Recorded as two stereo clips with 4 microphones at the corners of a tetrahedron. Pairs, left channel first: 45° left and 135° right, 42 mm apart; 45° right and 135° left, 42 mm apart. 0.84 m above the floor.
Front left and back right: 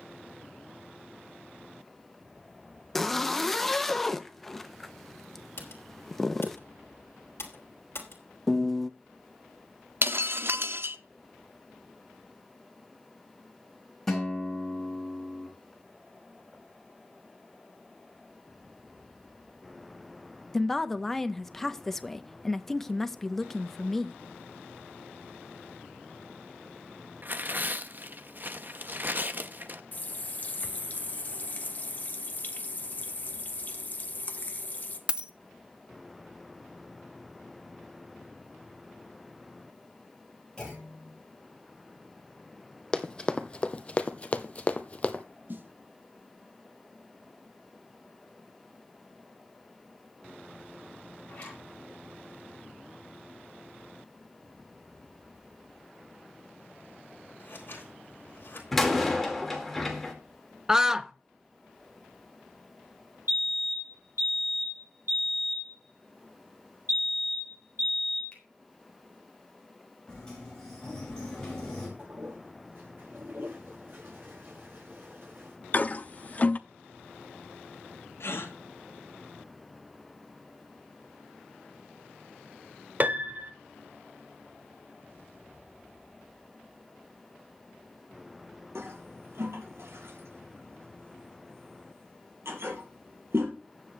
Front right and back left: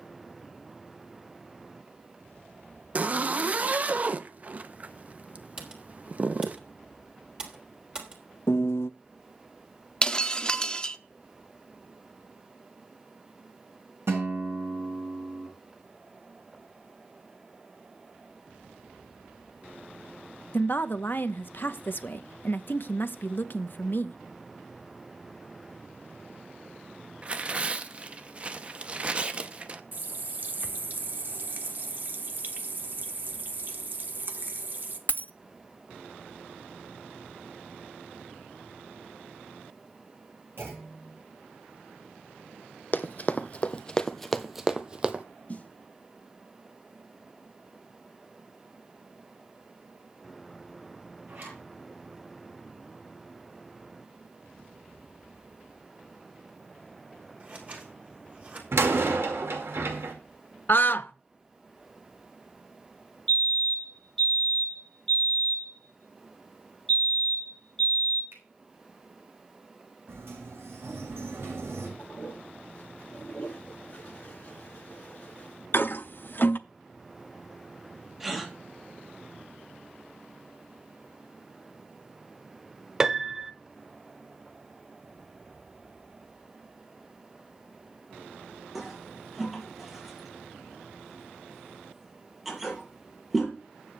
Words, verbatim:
Simba the lion has passed this way, and I think he must be looking for me. Ah!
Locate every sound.
3.0 s a zipper: 125° left, 0.7 m
5.6 s typing on a keyboard: 65° left, 3 m
8.5 s a piano: 40° right, 0.6 m
10.0 s breaking glass: 115° right, 0.6 m
14.1 s a guitar: 130° left, 7.5 m
20.5 s a woman speaking: 35° right, 0.9 m
27.2 s tearing paper: 170° right, 0.7 m
29.9 s a running tap: 95° left, 1.3 m
35.1 s a dropped coin: 75° right, 0.6 m
40.6 s a clunk: 115° left, 9.5 m
42.9 s running footsteps: 20° right, 1.3 m; by 45.2 s 90° left, 1.1 m
45.5 s a snare drum: 95° right, 0.8 m
51.3 s a zipper: 105° left, 9 m
57.4 s scissors: 80° left, 3.5 m
58.7 s a door slam: 130° left, 2 m
60.7 s a scream: 60° right, 0.8 m
63.3 s a fire alarm: 115° right, 4.5 m
68.3 s a finger snap: 105° left, 3.5 m
70.1 s a sliding door: 115° left, 7 m
72.0 s a toilet flushing: 100° right, 4.5 m
75.7 s a toilet flushing: 5° right, 0.6 m
78.2 s a gasp: 55° left, 2.5 m
83.0 s a piano: 155° right, 0.6 m
88.8 s a toilet flushing: 135° right, 3.5 m